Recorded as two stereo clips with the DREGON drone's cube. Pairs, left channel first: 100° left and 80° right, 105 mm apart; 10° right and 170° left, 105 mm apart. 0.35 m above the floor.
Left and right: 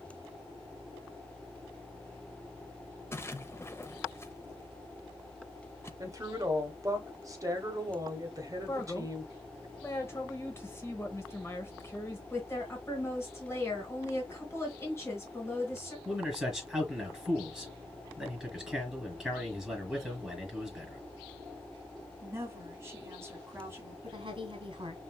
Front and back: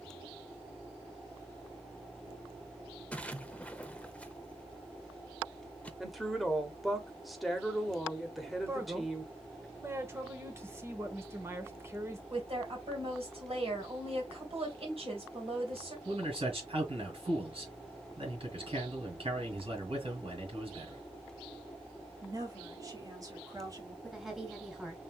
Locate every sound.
3.1 s a splash: 60° left, 0.6 m
6.0 s a woman speaking: 100° right, 1.3 m
8.7 s a man speaking: 130° left, 1.1 m
12.3 s a woman speaking: 165° left, 2.5 m
16.1 s a man speaking: 160° right, 3.5 m
22.2 s a woman speaking: 140° right, 1.8 m
24.0 s a woman speaking: 105° right, 2 m